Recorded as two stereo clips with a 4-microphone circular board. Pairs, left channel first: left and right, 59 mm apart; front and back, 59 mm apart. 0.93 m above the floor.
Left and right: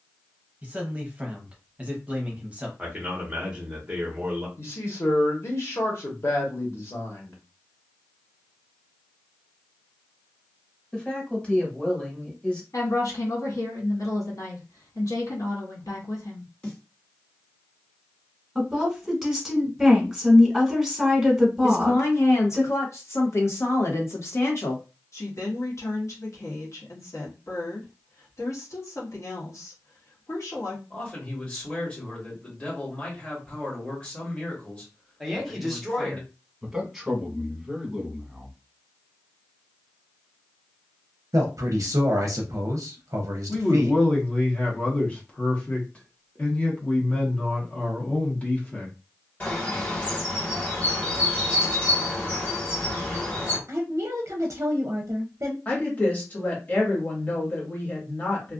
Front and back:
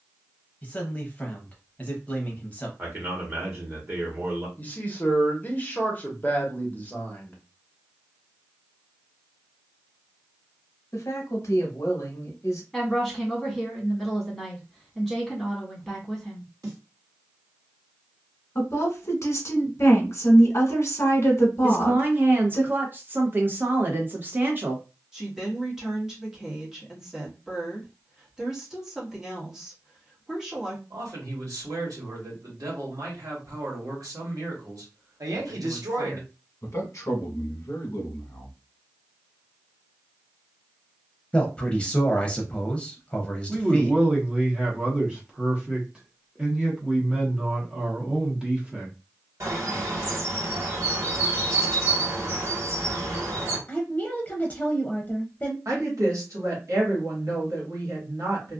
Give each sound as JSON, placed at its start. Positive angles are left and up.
{"t": 0.6, "sound": "a man speaking", "azimuth_deg": -40, "distance_m": 0.7}
{"t": 2.8, "sound": "a man speaking", "azimuth_deg": -155, "distance_m": 1.1}
{"t": 4.6, "sound": "a man speaking", "azimuth_deg": 55, "distance_m": 0.9}
{"t": 10.9, "sound": "a man speaking", "azimuth_deg": 20, "distance_m": 1.0}
{"t": 12.7, "sound": "a woman speaking", "azimuth_deg": 85, "distance_m": 1.6}
{"t": 16.6, "sound": "a snare drum", "azimuth_deg": 160, "distance_m": 1.7}
{"t": 18.6, "sound": "a woman speaking", "azimuth_deg": -5, "distance_m": 1.1}
{"t": 21.6, "sound": "a woman speaking", "azimuth_deg": 125, "distance_m": 0.9}
{"t": 25.1, "sound": "a woman speaking", "azimuth_deg": 95, "distance_m": 1.1}
{"t": 30.9, "sound": "a man speaking", "azimuth_deg": 160, "distance_m": 1.4}
{"t": 35.2, "sound": "a woman speaking", "azimuth_deg": 180, "distance_m": 1.0}
{"t": 36.6, "sound": "a man speaking", "azimuth_deg": 0, "distance_m": 1.1}
{"t": 41.3, "sound": "a man speaking", "azimuth_deg": -75, "distance_m": 0.5}
{"t": 43.5, "sound": "a man speaking", "azimuth_deg": 120, "distance_m": 0.9}
{"t": 49.4, "sound": "a bird", "azimuth_deg": 150, "distance_m": 1.6}
{"t": 53.7, "sound": "a woman speaking", "azimuth_deg": -60, "distance_m": 0.5}
{"t": 55.6, "sound": "a woman speaking", "azimuth_deg": 150, "distance_m": 1.7}